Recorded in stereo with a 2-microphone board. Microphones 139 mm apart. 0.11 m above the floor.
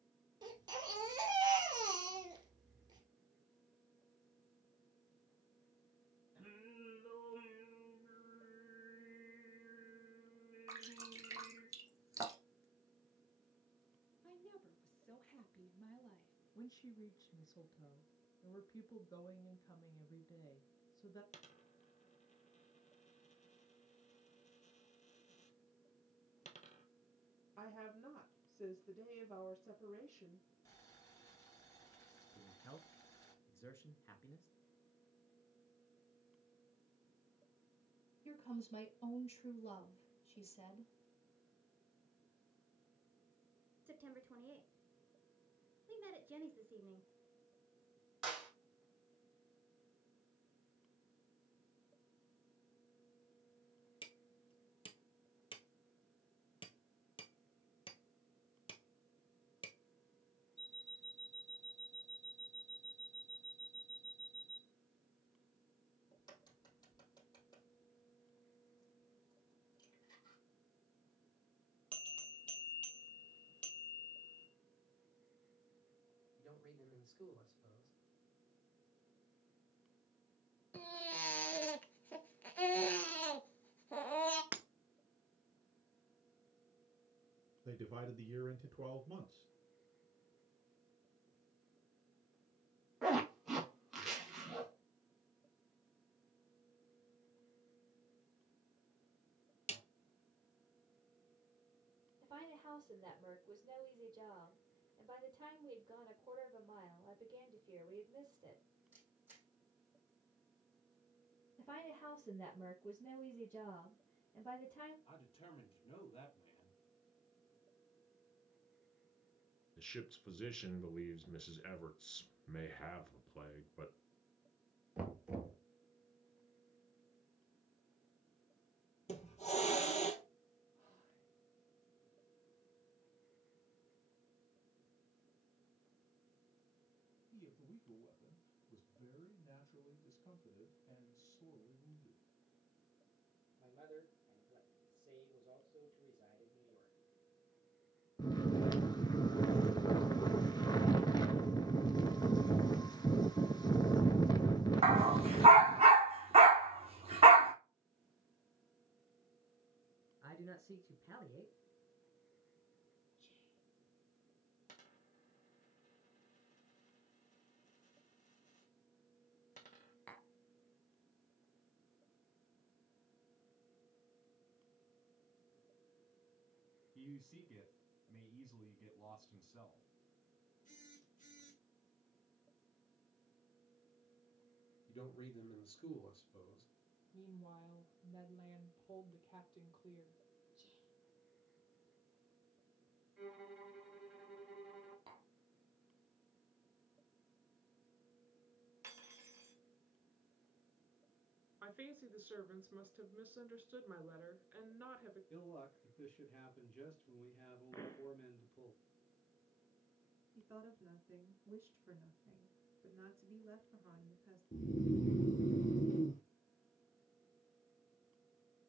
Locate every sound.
0.4 s a baby crying: 35° right (ahead or behind), 2 m
6.3 s singing: 10° right (ahead or behind), 3 m
10.7 s dripping: 25° right (ahead or behind), 1.6 m
14.2 s a woman speaking: 10° left (ahead or behind), 1.9 m
16.6 s a woman speaking: 25° left (ahead or behind), 1.3 m
21.3 s a dropped coin: 60° left (ahead or behind), 1.0 m
27.6 s a woman speaking: centre (ahead or behind), 3 m
30.6 s boiling: 20° left (ahead or behind), 1.8 m
32.4 s a man speaking: 20° left (ahead or behind), 1.1 m
38.2 s a woman speaking: 50° left (ahead or behind), 2 m
43.9 s a woman speaking: 15° right (ahead or behind), 1.2 m
48.2 s a clap: 5° right (ahead or behind), 4 m
54.0 s hammering: 40° left (ahead or behind), 1.1 m
60.6 s an alarm clock: 45° left (ahead or behind), 1.0 m
66.1 s a crack: 30° left (ahead or behind), 3 m
71.9 s a bell: 10° left (ahead or behind), 2.5 m
76.4 s a man speaking: 5° right (ahead or behind), 4 m
80.7 s a baby crying: 10° left (ahead or behind), 0.7 m
84.5 s breaking glass: 15° right (ahead or behind), 0.5 m
87.7 s a man speaking: 30° right (ahead or behind), 1.2 m
93.0 s a zipper: 5° right (ahead or behind), 2 m
99.7 s a snare drum: 55° left (ahead or behind), 0.6 m
102.2 s a woman speaking: 30° right (ahead or behind), 3 m
108.9 s a camera shutter: 15° right (ahead or behind), 3.5 m
111.6 s a woman speaking: 10° left (ahead or behind), 2.5 m
115.0 s a man speaking: 45° left (ahead or behind), 2.5 m
119.8 s a man speaking: 5° left (ahead or behind), 1.1 m
125.0 s knocking: 10° right (ahead or behind), 1.2 m
129.1 s a hiss: 55° left (ahead or behind), 1.3 m
130.8 s whispering: 10° right (ahead or behind), 3 m
137.3 s a man speaking: 25° left (ahead or behind), 3 m
143.6 s a man speaking: 35° right (ahead or behind), 2.5 m
148.2 s snoring: 30° left (ahead or behind), 0.5 m
154.8 s a dog barking: 45° right (ahead or behind), 1.3 m
160.2 s a man speaking: 15° right (ahead or behind), 1.7 m
163.2 s whispering: 60° left (ahead or behind), 2.5 m
164.7 s a dropped coin: 70° left (ahead or behind), 1.6 m
170.1 s tapping: 10° left (ahead or behind), 0.5 m
176.9 s a man speaking: centre (ahead or behind), 4 m
180.7 s a phone buzzing: 70° left (ahead or behind), 2.5 m
184.9 s a man speaking: 45° left (ahead or behind), 2 m
187.1 s a woman speaking: 35° left (ahead or behind), 3 m
190.6 s whispering: 10° right (ahead or behind), 4 m
193.2 s a violin: centre (ahead or behind), 1.9 m
195.1 s tapping: 40° right (ahead or behind), 1.4 m
198.8 s cutlery clinking: 20° right (ahead or behind), 1.2 m
201.6 s a woman speaking: 15° right (ahead or behind), 1.1 m
205.3 s a man speaking: 10° left (ahead or behind), 3 m
207.7 s a pop: 25° left (ahead or behind), 0.6 m
210.3 s a woman speaking: 20° right (ahead or behind), 1.4 m
214.5 s snoring: 75° left (ahead or behind), 0.8 m